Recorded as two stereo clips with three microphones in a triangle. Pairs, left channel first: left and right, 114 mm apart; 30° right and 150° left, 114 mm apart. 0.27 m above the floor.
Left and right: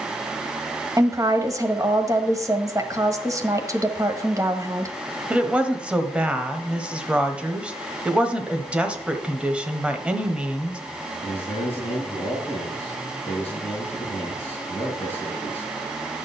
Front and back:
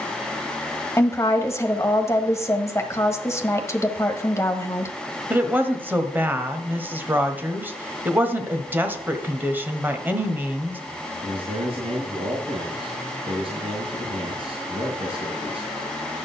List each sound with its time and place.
1.0 s a woman speaking: 65° right, 1.3 m
5.3 s a woman speaking: 155° right, 1.2 m
11.2 s a man speaking: 160° left, 2.5 m